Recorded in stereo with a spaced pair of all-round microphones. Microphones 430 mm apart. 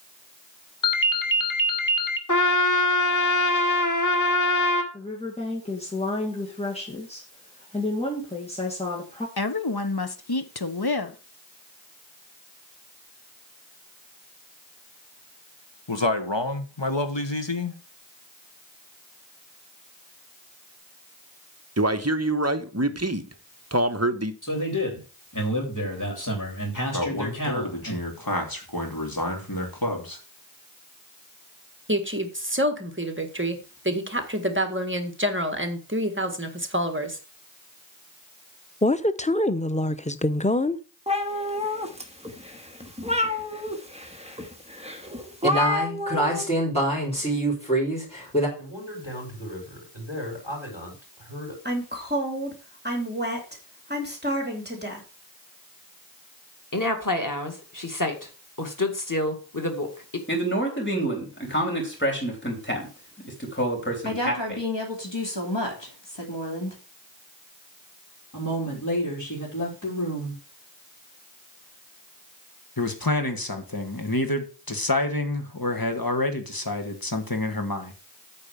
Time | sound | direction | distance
0.8 | a ringtone | 45° left (ahead or behind) | 1.4 m
2.3 | a trumpet | 45° left (ahead or behind) | 1.2 m
4.9 | a woman speaking | 15° left (ahead or behind) | 2.0 m
9.4 | a woman speaking | 60° left (ahead or behind) | 0.9 m
15.9 | a man speaking | 80° left | 1.4 m
21.8 | a man speaking | 35° right (ahead or behind) | 0.9 m
24.4 | a man speaking | 45° left (ahead or behind) | 3.5 m
26.9 | a man speaking | 55° left (ahead or behind) | 2.5 m
31.9 | a woman speaking | 25° right (ahead or behind) | 1.6 m
38.8 | a woman speaking | 15° left (ahead or behind) | 0.6 m
41.1 | a cat meowing | 15° right (ahead or behind) | 1.3 m
45.4 | a man speaking | 15° left (ahead or behind) | 4 m
48.6 | a man speaking | 75° left (ahead or behind) | 5.5 m
51.6 | a woman speaking | 25° right (ahead or behind) | 3 m
56.7 | a woman speaking | 45° left (ahead or behind) | 1.9 m
60.3 | a man speaking | 25° left (ahead or behind) | 4 m
64.0 | a woman speaking | 80° left | 3 m
68.3 | a woman speaking | 40° left (ahead or behind) | 3.5 m
72.8 | a man speaking | 55° left (ahead or behind) | 1.6 m